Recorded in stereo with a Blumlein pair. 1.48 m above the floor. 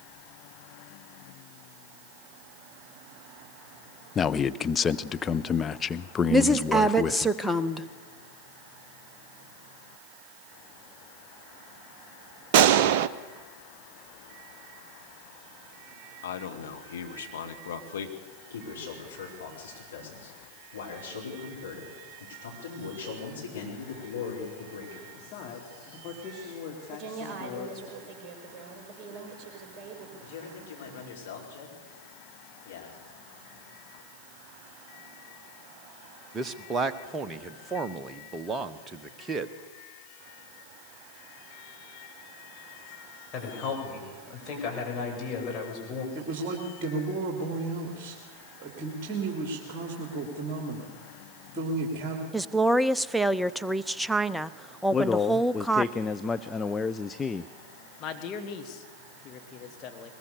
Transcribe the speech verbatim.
Now he had consented to come to Matching, bringing Missus his wife Abbott with succumbed. Him. I don't know, he responded gruffly. Keep your shoulder shirt boxes to pheasants. Wires shall be unheard, which Pumpton Wood shall once again be the glory of the breaker. Besides, the partition will attach Virginia Island is the figure of the ground and the feeling that she was afraid of. Do you ever think you might run yourself, Jed? Yeah. This black pony had formerly belonged to the kid. Heaven help me. I think I had an idea that I was born. It was like an aurora borealis, a continuous cosmical phenomenon, filling a cavern. His glorious failure to reach China opened Woodall a whole was con- taken as much unawares as he. My dear niece, he repeated steadily.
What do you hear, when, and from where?
4.2 s a man speaking: 20° left, 0.6 m
6.3 s a woman speaking: straight ahead, 1.0 m
12.5 s a gunshot: 50° right, 0.6 m
16.2 s a man speaking: 65° left, 2.0 m
18.5 s a man speaking: 70° left, 5 m
25.2 s a man speaking: 40° left, 3 m
26.9 s a woman speaking: 20° right, 5.5 m
30.2 s a man speaking: 60° left, 5 m
36.3 s a man speaking: 20° right, 1.1 m
43.3 s a woman speaking: 30° left, 6 m
46.1 s a man speaking: 30° right, 3 m
52.3 s a woman speaking: 5° right, 0.5 m
54.9 s a man speaking: 15° left, 0.6 m
58.0 s a man speaking: 35° left, 2 m